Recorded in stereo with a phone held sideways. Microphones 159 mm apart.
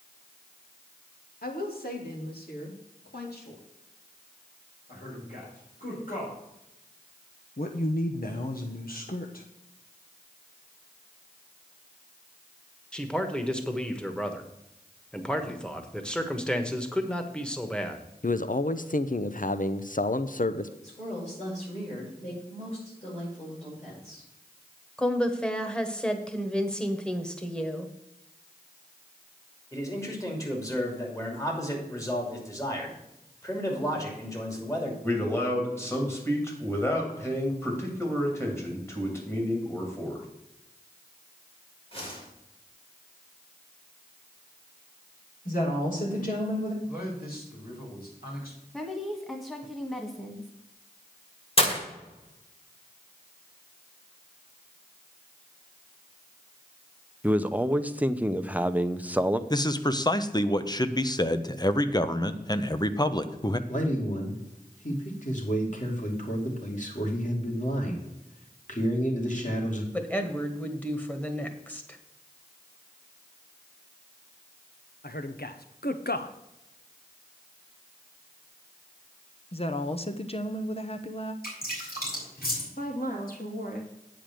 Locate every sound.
1.4 s a woman speaking: 70° left (ahead or behind), 2.5 m; by 3.6 s 85° left, 3 m
4.9 s a man speaking: 60° left (ahead or behind), 5.5 m
7.6 s a man speaking: 70° left (ahead or behind), 0.9 m
12.9 s a man speaking: 5° left (ahead or behind), 1.2 m
18.2 s a man speaking: 60° left (ahead or behind), 0.6 m
20.8 s a woman speaking: 50° left (ahead or behind), 6.5 m
25.0 s a woman speaking: 5° left (ahead or behind), 1.3 m
29.7 s a man speaking: 20° left (ahead or behind), 2.5 m
35.0 s a man speaking: 15° left (ahead or behind), 3 m
41.9 s a whoosh: 40° left (ahead or behind), 2.5 m
45.5 s a woman speaking: 60° left (ahead or behind), 5.5 m
46.8 s a man speaking: 80° left, 5 m
48.7 s a woman speaking: 10° left (ahead or behind), 1.6 m
51.6 s breaking glass: 35° left (ahead or behind), 1.7 m
57.2 s a man speaking: 10° right (ahead or behind), 0.6 m
59.5 s a man speaking: 25° left (ahead or behind), 0.7 m
63.7 s a man speaking: 50° left (ahead or behind), 2.5 m
69.9 s a woman speaking: 10° left (ahead or behind), 1.4 m
75.0 s a man speaking: 80° left, 0.9 m
79.5 s a woman speaking: 40° left (ahead or behind), 0.7 m
81.4 s dripping: 75° left (ahead or behind), 4.5 m
82.8 s a woman speaking: 65° left (ahead or behind), 2.5 m